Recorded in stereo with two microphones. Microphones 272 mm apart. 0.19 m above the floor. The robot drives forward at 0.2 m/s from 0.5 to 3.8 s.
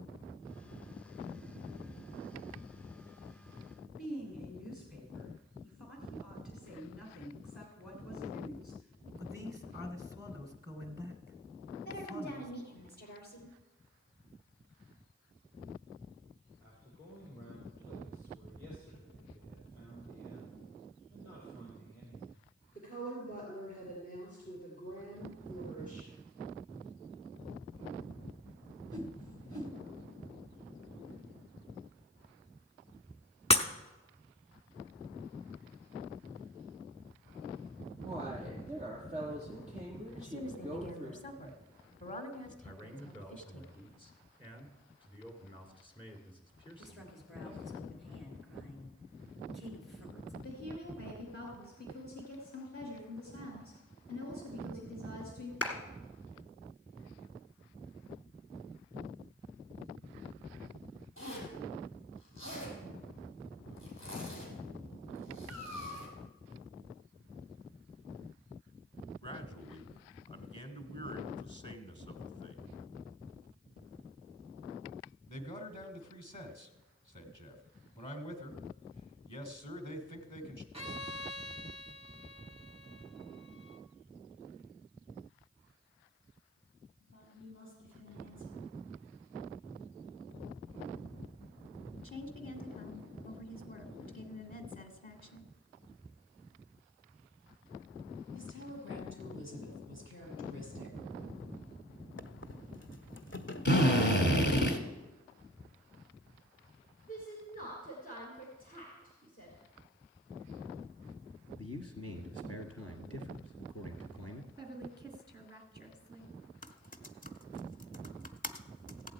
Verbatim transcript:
Being a newspaper, he thought he ought to say nothing except what was news. But these are the swallows going back. Better come down and meet him, Mister Darcy. After going around the place where yesterday they had found the animal and not finding anything, the colored butler had announced with a grand flourish, "Why, there are fellows in Cambridge who go through supper. Veronica's I rang the bell for my boots, and, to the open-mouthed dismay of Missus Pearson, he struck his brow with his open hand, crying, 'King of France.' The hearing a baby babbles because he gets some pleasure from the sounds, and also because he desires to... Gradually, I began to weary of the sameness of the thing. They've got her down to three cents, said Jeff. But I'm with her. Yes, sir, they think they can... Sh But we must give him an answer. Change began to come over his work, which gave him immense satisfaction. His telegram to Elizabeth was characteristic. This is not a time for tact, he said. The use made of spare time differs according to climate. Beverly kissed her rapturously.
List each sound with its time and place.
4.0 s a woman speaking: centre (ahead or behind), 1.9 m
9.2 s a man speaking: 15° right (ahead or behind), 1.6 m
11.8 s a woman speaking: 35° left (ahead or behind), 4 m
16.6 s a man speaking: 10° left (ahead or behind), 5 m
22.8 s a woman speaking: 30° left (ahead or behind), 3.5 m
28.9 s a whoosh: 15° left (ahead or behind), 1.2 m
33.5 s breaking glass: 25° left (ahead or behind), 0.8 m
38.0 s a woman speaking: 25° right (ahead or behind), 6.5 m
40.1 s a woman speaking: 25° left (ahead or behind), 1.3 m
42.6 s a man speaking: 20° left (ahead or behind), 2 m
46.8 s a woman speaking: centre (ahead or behind), 3.5 m
50.4 s a woman speaking: 35° left (ahead or behind), 2.5 m
55.6 s a clap: 55° left (ahead or behind), 1.6 m
61.2 s a zipper: 50° left (ahead or behind), 4.5 m
65.5 s a cat meowing: centre (ahead or behind), 5 m
69.2 s a man speaking: 20° left (ahead or behind), 1.2 m
75.3 s a man speaking: 20° left (ahead or behind), 1.4 m
80.7 s a violin: 20° right (ahead or behind), 0.6 m
87.0 s a woman speaking: 50° left (ahead or behind), 6 m
92.0 s a woman speaking: 30° left (ahead or behind), 1.5 m
98.3 s a woman speaking: 45° left (ahead or behind), 4.5 m
102.2 s a squeak: 45° left (ahead or behind), 0.6 m
103.7 s a drill: 40° left (ahead or behind), 1.4 m
107.1 s a woman speaking: 30° left (ahead or behind), 2.5 m
111.6 s a man speaking: 60° left (ahead or behind), 2 m
114.6 s a woman speaking: 15° right (ahead or behind), 2.5 m
116.6 s typing on a keyboard: 30° left (ahead or behind), 0.7 m